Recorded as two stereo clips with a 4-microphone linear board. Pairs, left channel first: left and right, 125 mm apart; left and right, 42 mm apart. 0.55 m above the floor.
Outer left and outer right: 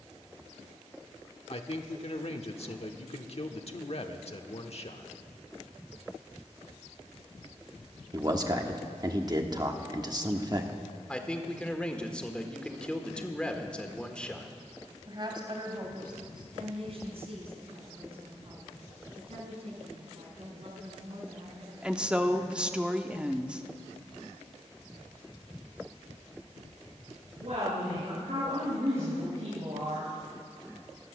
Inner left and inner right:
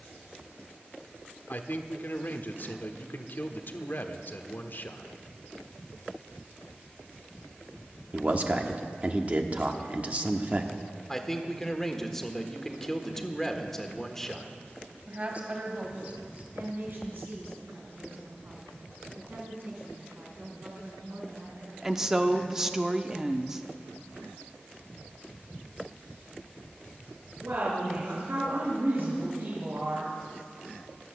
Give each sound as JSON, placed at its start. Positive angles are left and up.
{"t": 1.5, "sound": "a man speaking", "side_deg": 55, "distance_m": 1.0}
{"t": 8.1, "sound": "a man speaking", "side_deg": -35, "distance_m": 1.2}
{"t": 11.1, "sound": "a man speaking", "side_deg": 10, "distance_m": 1.4}
{"t": 15.1, "sound": "a woman speaking", "side_deg": -40, "distance_m": 3.5}
{"t": 16.5, "sound": "a woman speaking", "side_deg": -55, "distance_m": 4.5}
{"t": 21.8, "sound": "a woman speaking", "side_deg": -10, "distance_m": 0.8}
{"t": 27.4, "sound": "a woman speaking", "side_deg": -85, "distance_m": 6.0}